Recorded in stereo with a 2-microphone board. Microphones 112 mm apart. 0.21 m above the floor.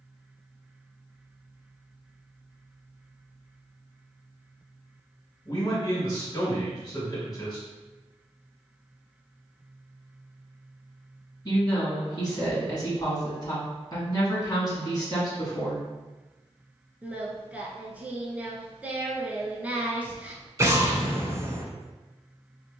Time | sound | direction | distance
5.5 | a man speaking | 35° left (ahead or behind) | 2.0 m
11.4 | a woman speaking | 35° left (ahead or behind) | 1.5 m
17.0 | singing | 15° right (ahead or behind) | 0.9 m
20.6 | an explosion | 30° right (ahead or behind) | 0.7 m